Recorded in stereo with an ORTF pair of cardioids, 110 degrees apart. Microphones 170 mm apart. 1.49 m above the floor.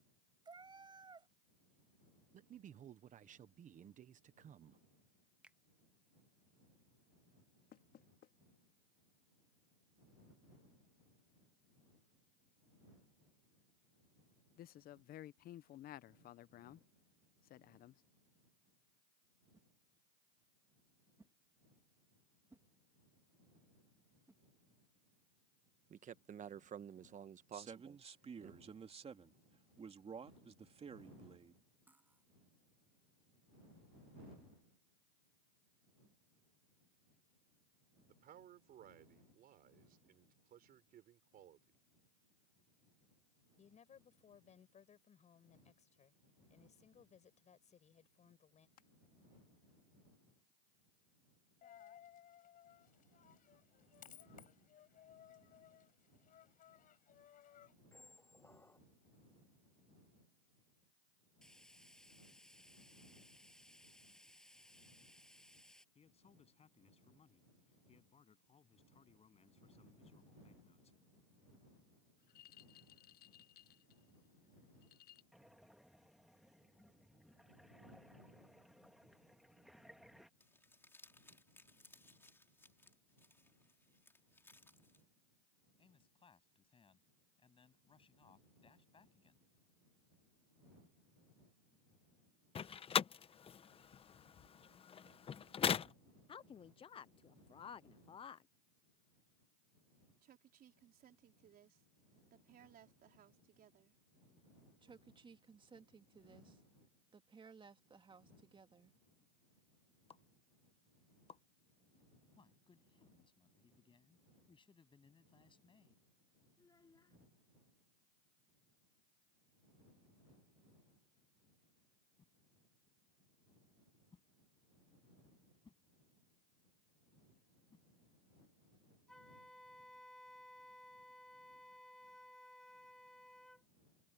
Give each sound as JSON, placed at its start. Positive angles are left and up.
{"t": 0.5, "sound": "a cat meowing", "azimuth_deg": -25}
{"t": 2.3, "sound": "a man speaking", "azimuth_deg": -50}
{"t": 5.4, "sound": "a finger snap", "azimuth_deg": -5}
{"t": 7.7, "sound": "knocking", "azimuth_deg": 60}
{"t": 14.6, "sound": "a man speaking", "azimuth_deg": 65}
{"t": 19.5, "sound": "a whoosh", "azimuth_deg": -15}
{"t": 25.9, "sound": "a man speaking", "azimuth_deg": -45}
{"t": 27.5, "sound": "a man speaking", "azimuth_deg": -35}
{"t": 31.9, "sound": "cutlery clinking", "azimuth_deg": -10}
{"t": 38.1, "sound": "a man speaking", "azimuth_deg": -60}
{"t": 43.6, "sound": "a woman speaking", "azimuth_deg": 45}
{"t": 48.8, "sound": "crushing", "azimuth_deg": 65}
{"t": 51.6, "sound": "a dropped coin", "azimuth_deg": 55}
{"t": 57.9, "sound": "a squeak", "azimuth_deg": 15}
{"t": 61.4, "sound": "frying", "azimuth_deg": 5}
{"t": 66.0, "sound": "a man speaking", "azimuth_deg": 40}
{"t": 72.2, "sound": "a rattle", "azimuth_deg": 70}
{"t": 75.3, "sound": "breathing", "azimuth_deg": 0}
{"t": 80.4, "sound": "crumpling", "azimuth_deg": 15}
{"t": 85.8, "sound": "a man speaking", "azimuth_deg": 35}
{"t": 92.5, "sound": "a door slam", "azimuth_deg": 35}
{"t": 96.3, "sound": "a woman speaking", "azimuth_deg": 35}
{"t": 100.2, "sound": "a woman speaking", "azimuth_deg": -60}
{"t": 104.8, "sound": "a woman speaking", "azimuth_deg": -30}
{"t": 110.1, "sound": "a pop", "azimuth_deg": 35}
{"t": 112.4, "sound": "a man speaking", "azimuth_deg": 30}
{"t": 116.6, "sound": "a child speaking", "azimuth_deg": 25}
{"t": 122.2, "sound": "a whoosh", "azimuth_deg": 25}
{"t": 129.1, "sound": "a flute", "azimuth_deg": 5}